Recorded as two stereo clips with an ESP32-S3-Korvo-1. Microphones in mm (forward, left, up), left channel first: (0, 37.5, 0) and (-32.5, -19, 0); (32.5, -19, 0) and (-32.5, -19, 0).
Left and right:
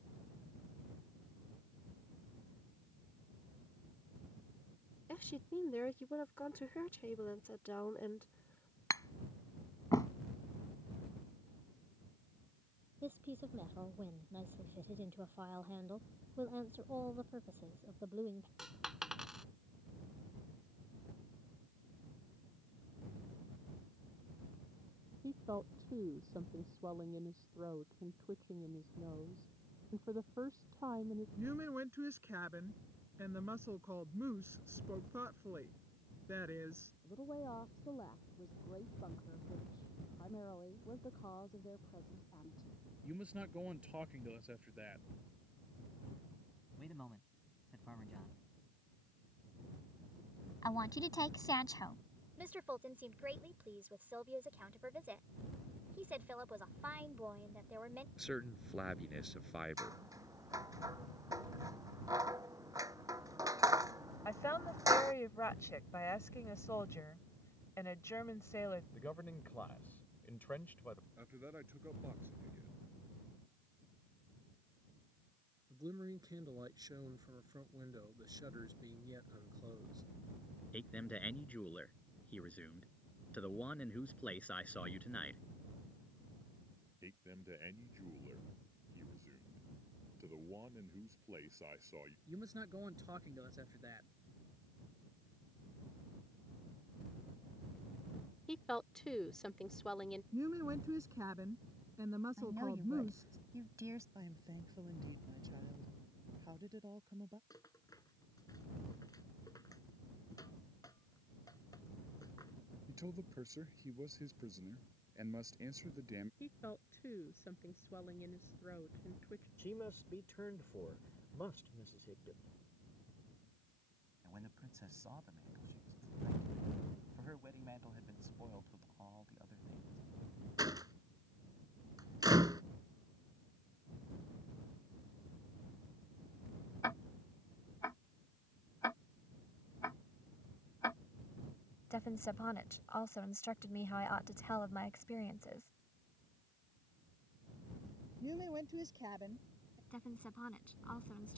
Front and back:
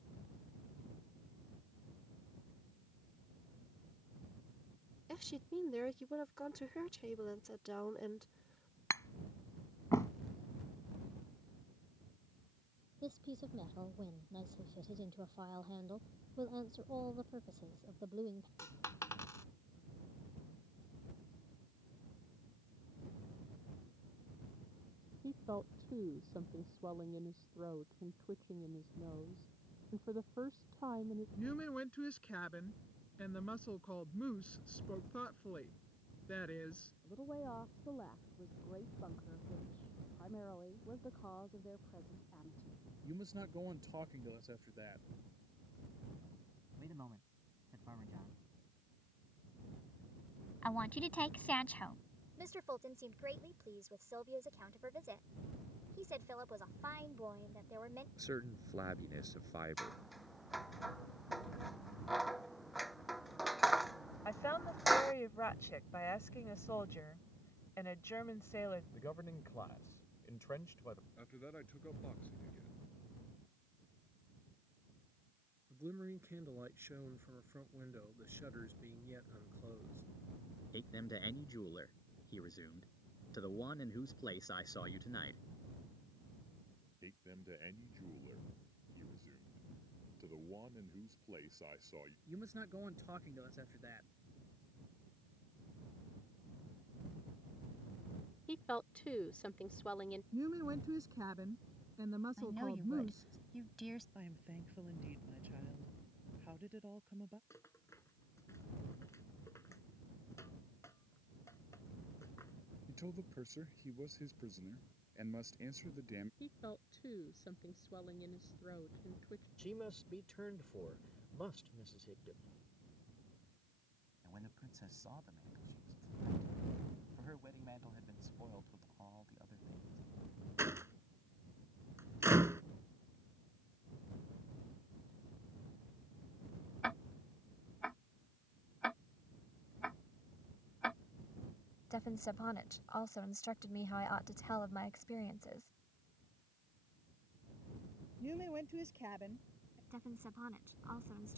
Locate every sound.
5.1 s a woman speaking: 80° left
8.9 s tapping: 35° left
13.0 s a woman speaking: straight behind
18.6 s a dropped coin: 40° right
25.2 s a woman speaking: 155° right
31.4 s a woman speaking: 70° right
37.0 s a woman speaking: 65° left
43.0 s a man speaking: 170° left
46.8 s a man speaking: 145° left
50.6 s a woman speaking: 65° left
52.4 s a woman speaking: 175° right
58.2 s a man speaking: 155° left
59.8 s scissors: 90° right
64.2 s a woman speaking: 30° left
68.9 s a man speaking: 10° left
71.2 s a man speaking: 65° right
75.7 s a man speaking: 130° right
80.7 s a man speaking: 10° right
87.0 s a man speaking: 160° right
92.3 s a man speaking: 145° right
98.5 s a woman speaking: straight ahead
100.3 s a woman speaking: 155° right
102.4 s a woman speaking: 90° right
104.2 s a woman speaking: 115° right
107.5 s a rattle: 40° left
112.9 s a man speaking: 150° right
116.4 s a woman speaking: 10° left
119.6 s a man speaking: 75° left
124.2 s a man speaking: 155° right
130.6 s a door slam: 135° right
136.8 s ticking: 75° left
141.9 s a woman speaking: 20° left
148.2 s a woman speaking: 135° right
149.9 s a woman speaking: 130° left